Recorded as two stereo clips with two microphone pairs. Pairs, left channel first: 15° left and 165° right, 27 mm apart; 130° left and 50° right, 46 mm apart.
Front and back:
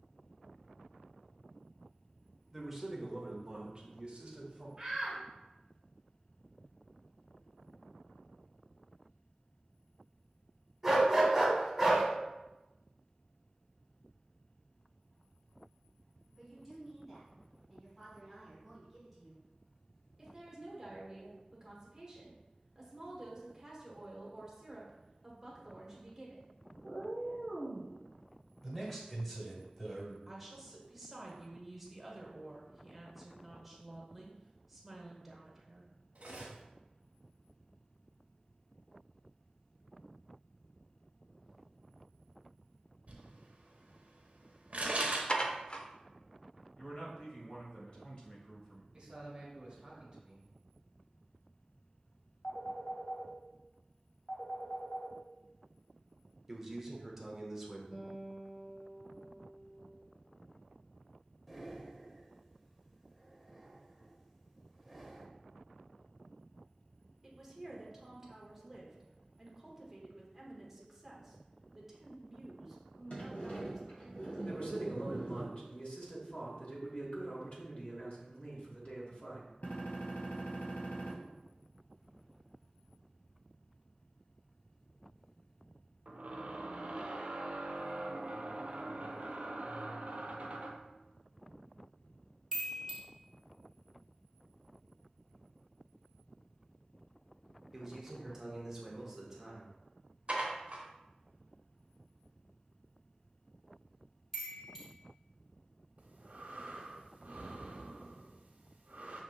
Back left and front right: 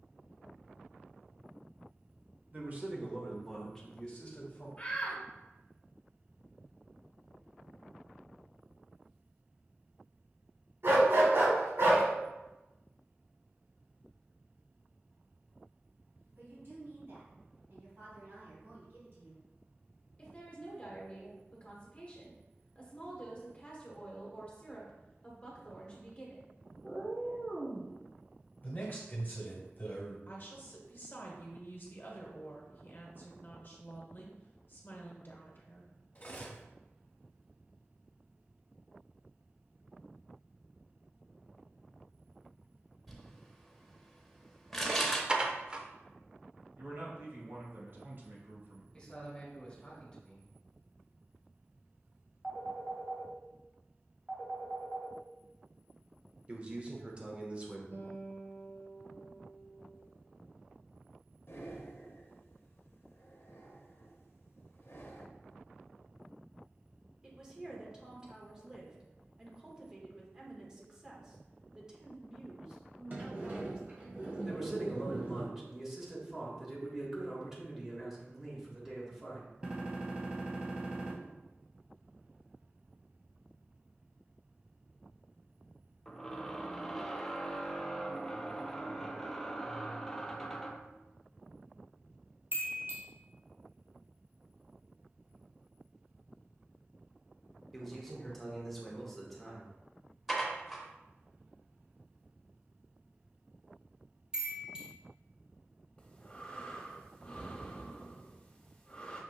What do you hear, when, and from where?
2.5 s a man speaking: 75° right, 1.1 m; by 4.7 s 165° left, 1.2 m
4.8 s a shout: 155° left, 1.6 m
10.8 s a dog barking: 80° right, 1.4 m
16.4 s a woman speaking: 70° right, 2.5 m
20.2 s a woman speaking: 150° left, 1.3 m
26.8 s a cat meowing: 15° right, 1.5 m
28.6 s a man speaking: 85° left, 1.7 m
30.3 s a woman speaking: 110° left, 1.1 m
36.1 s cutlery clinking: 175° left, 1.2 m
43.1 s crumpling: 150° right, 0.9 m
45.3 s dishes clattering: straight ahead, 0.5 m
46.8 s a man speaking: 35° right, 1.7 m
48.9 s a man speaking: 175° right, 1.5 m
52.4 s a phone ringing: 30° left, 1.1 m
56.5 s a man speaking: 95° right, 0.8 m
57.9 s a guitar: 40° right, 2.5 m
61.5 s breathing: 105° left, 0.7 m
67.2 s a woman speaking: 105° right, 1.0 m
73.1 s a sliding door: 15° right, 1.5 m
74.4 s a man speaking: 25° left, 1.4 m
79.6 s a gunshot: 15° left, 1.6 m
86.0 s a squeak: 155° right, 0.6 m
92.5 s a chime: 85° right, 1.4 m
97.7 s a man speaking: 150° right, 1.0 m
100.3 s dishes clattering: 145° right, 1.1 m
104.3 s a chime: 30° right, 1.3 m
106.0 s breathing: 170° right, 0.9 m